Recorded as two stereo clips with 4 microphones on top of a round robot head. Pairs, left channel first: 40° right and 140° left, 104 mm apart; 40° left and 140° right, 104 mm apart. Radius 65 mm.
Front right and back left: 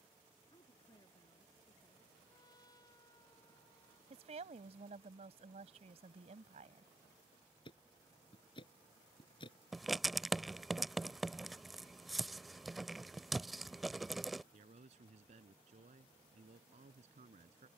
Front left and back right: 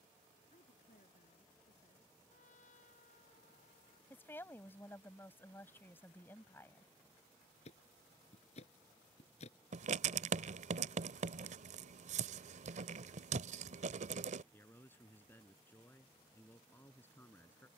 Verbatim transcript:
His family was one of the most illustrious of the empire. He arose from his bed with joy, and woke all his comrades.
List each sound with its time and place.
0.5 s a woman speaking: 15° left
2.3 s a trumpet: 20° left
4.1 s a woman speaking: 110° left
7.7 s ticking: 10° left
9.7 s writing: 130° right
14.5 s a man speaking: 110° left